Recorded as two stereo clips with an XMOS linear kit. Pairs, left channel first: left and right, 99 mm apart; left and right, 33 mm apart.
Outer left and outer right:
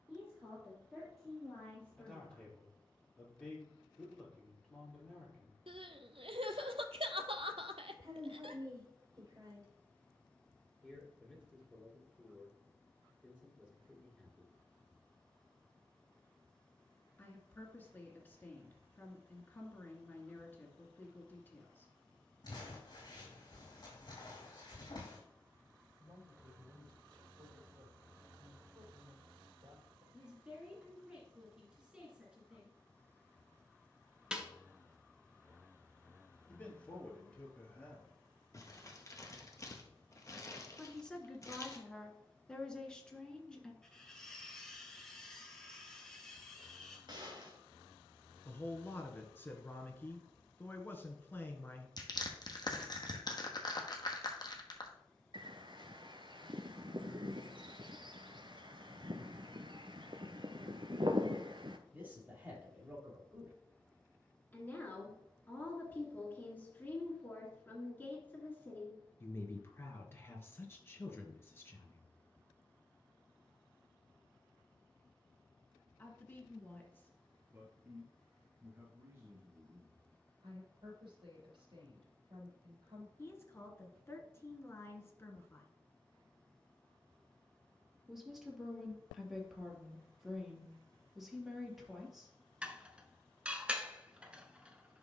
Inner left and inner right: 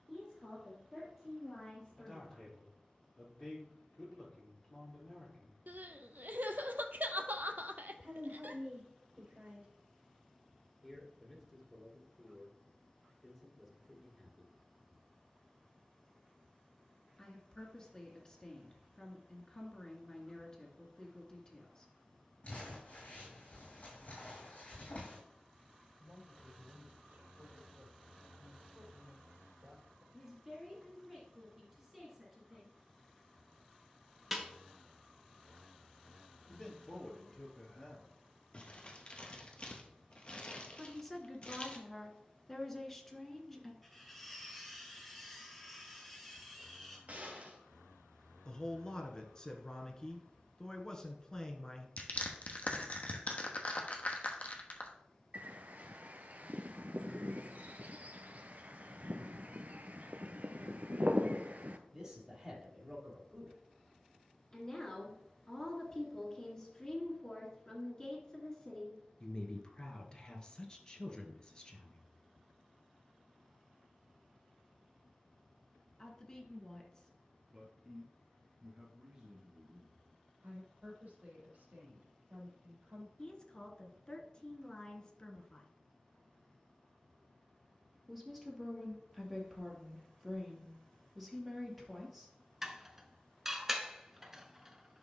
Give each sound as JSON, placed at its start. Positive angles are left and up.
{"t": 0.1, "sound": "a woman speaking", "side_deg": -15, "distance_m": 4.5}
{"t": 2.0, "sound": "a man speaking", "side_deg": 10, "distance_m": 4.0}
{"t": 5.7, "sound": "crying", "side_deg": -80, "distance_m": 0.6}
{"t": 8.0, "sound": "a woman speaking", "side_deg": -45, "distance_m": 3.5}
{"t": 10.8, "sound": "a man speaking", "side_deg": -5, "distance_m": 3.0}
{"t": 17.2, "sound": "a woman speaking", "side_deg": 20, "distance_m": 1.8}
{"t": 22.4, "sound": "crumpling", "side_deg": 50, "distance_m": 4.0}
{"t": 26.0, "sound": "a woman speaking", "side_deg": -55, "distance_m": 4.0}
{"t": 30.1, "sound": "a woman speaking", "side_deg": -10, "distance_m": 1.8}
{"t": 34.3, "sound": "a snare drum", "side_deg": -10, "distance_m": 1.3}
{"t": 36.5, "sound": "a man speaking", "side_deg": 20, "distance_m": 3.0}
{"t": 38.5, "sound": "crumpling", "side_deg": 35, "distance_m": 1.2}
{"t": 40.8, "sound": "a woman speaking", "side_deg": 10, "distance_m": 1.3}
{"t": 43.8, "sound": "cutlery clinking", "side_deg": 5, "distance_m": 1.6}
{"t": 47.1, "sound": "a gunshot", "side_deg": -55, "distance_m": 2.5}
{"t": 48.5, "sound": "a man speaking", "side_deg": 25, "distance_m": 1.2}
{"t": 52.0, "sound": "crushing", "side_deg": 50, "distance_m": 1.2}
{"t": 55.3, "sound": "a bird", "side_deg": -60, "distance_m": 0.7}
{"t": 61.9, "sound": "a man speaking", "side_deg": -20, "distance_m": 3.5}
{"t": 64.5, "sound": "a woman speaking", "side_deg": 20, "distance_m": 1.9}
{"t": 69.2, "sound": "a woman speaking", "side_deg": 25, "distance_m": 1.7}
{"t": 76.0, "sound": "a woman speaking", "side_deg": 20, "distance_m": 1.5}
{"t": 77.5, "sound": "a man speaking", "side_deg": -25, "distance_m": 1.6}
{"t": 80.4, "sound": "a woman speaking", "side_deg": -65, "distance_m": 4.0}
{"t": 83.2, "sound": "a woman speaking", "side_deg": 30, "distance_m": 1.3}
{"t": 88.1, "sound": "a woman speaking", "side_deg": 0, "distance_m": 2.5}
{"t": 92.6, "sound": "dishes clattering", "side_deg": -10, "distance_m": 0.8}